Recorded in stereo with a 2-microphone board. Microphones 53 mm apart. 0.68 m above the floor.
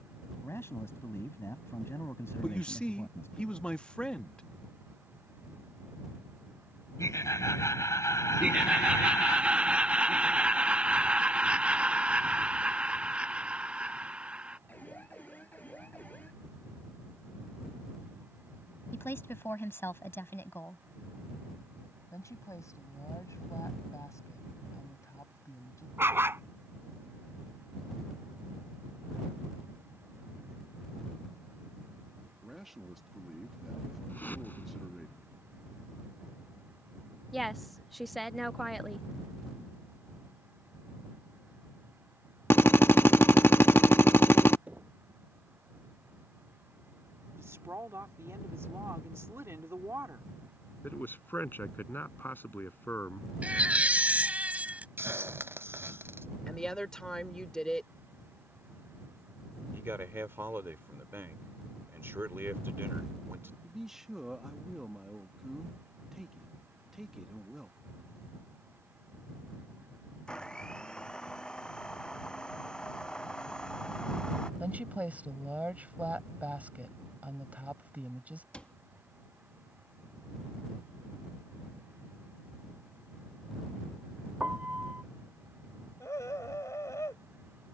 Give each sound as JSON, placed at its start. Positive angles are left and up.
{"t": 0.4, "sound": "a man speaking", "side_deg": 55}
{"t": 2.4, "sound": "a man speaking", "side_deg": 20}
{"t": 7.0, "sound": "laughter", "side_deg": 75}
{"t": 8.4, "sound": "laughter", "side_deg": -25}
{"t": 14.7, "sound": "an alarm", "side_deg": 30}
{"t": 18.9, "sound": "a woman speaking", "side_deg": 50}
{"t": 22.1, "sound": "a woman speaking", "side_deg": 75}
{"t": 26.0, "sound": "a dog barking", "side_deg": -50}
{"t": 32.4, "sound": "a man speaking", "side_deg": -5}
{"t": 34.1, "sound": "a whoosh", "side_deg": 35}
{"t": 37.3, "sound": "a woman speaking", "side_deg": 0}
{"t": 42.5, "sound": "a drill", "side_deg": 45}
{"t": 44.7, "sound": "knocking", "side_deg": -25}
{"t": 47.4, "sound": "a woman speaking", "side_deg": -55}
{"t": 50.8, "sound": "a man speaking", "side_deg": 40}
{"t": 53.4, "sound": "a baby crying", "side_deg": -25}
{"t": 55.0, "sound": "a hiss", "side_deg": -45}
{"t": 56.5, "sound": "a woman speaking", "side_deg": 15}
{"t": 59.7, "sound": "a man speaking", "side_deg": -50}
{"t": 63.6, "sound": "a man speaking", "side_deg": -10}
{"t": 70.3, "sound": "a blender", "side_deg": 15}
{"t": 74.6, "sound": "a woman speaking", "side_deg": -30}
{"t": 78.5, "sound": "a cupboard door", "side_deg": 20}
{"t": 84.4, "sound": "a piano", "side_deg": -30}
{"t": 86.0, "sound": "a scream", "side_deg": 80}